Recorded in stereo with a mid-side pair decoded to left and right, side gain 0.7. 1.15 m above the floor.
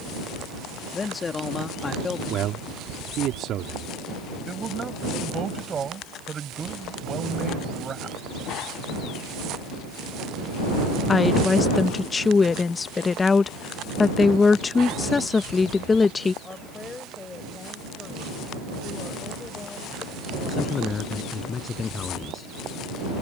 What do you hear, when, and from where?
0.9 s a man speaking: 25° left
2.3 s a man speaking: 50° right
4.5 s a man speaking: 30° right
11.1 s a woman speaking: 25° left
16.4 s a woman speaking: 20° left
20.4 s a man speaking: 30° left